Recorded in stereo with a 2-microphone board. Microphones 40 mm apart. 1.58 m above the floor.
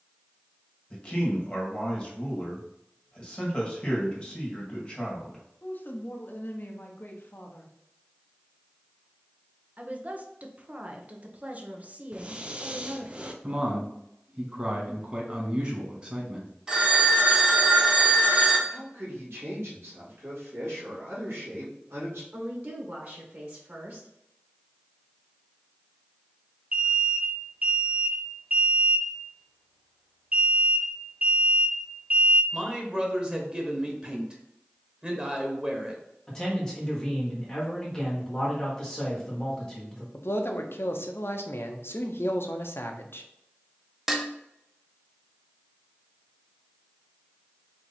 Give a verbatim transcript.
The king, our wise ruler, has sent us here to see your good child. Who's the mortal enemy of my great father? I was thus deprived of the pleasure of seeing or noticing. Come on, he cried in quite unusual excitement. How could he change himself to a fish or other shape unobs- Only do wash your face first. My brothers have given me paint, and I wear it. Attendants intervened and ever and again blotted out the sight of the multitude. The blow that would kill a civilized man soon heals on a savage.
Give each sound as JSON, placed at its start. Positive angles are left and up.
{"t": 0.9, "sound": "a man speaking", "side_deg": 25, "distance_m": 1.5}
{"t": 5.6, "sound": "a woman speaking", "side_deg": 50, "distance_m": 0.9}
{"t": 9.8, "sound": "a woman speaking", "side_deg": -35, "distance_m": 0.8}
{"t": 12.1, "sound": "breathing", "side_deg": -25, "distance_m": 0.5}
{"t": 13.4, "sound": "a man speaking", "side_deg": -25, "distance_m": 1.6}
{"t": 16.7, "sound": "a phone ringing", "side_deg": -20, "distance_m": 1.0}
{"t": 18.7, "sound": "a man speaking", "side_deg": -80, "distance_m": 2.5}
{"t": 22.3, "sound": "a woman speaking", "side_deg": -45, "distance_m": 1.7}
{"t": 26.7, "sound": "an alarm", "side_deg": -35, "distance_m": 0.8}
{"t": 32.5, "sound": "a man speaking", "side_deg": -25, "distance_m": 1.1}
{"t": 36.3, "sound": "a man speaking", "side_deg": 20, "distance_m": 1.5}
{"t": 40.1, "sound": "a man speaking", "side_deg": 75, "distance_m": 0.7}
{"t": 44.1, "sound": "dishes clattering", "side_deg": -5, "distance_m": 0.6}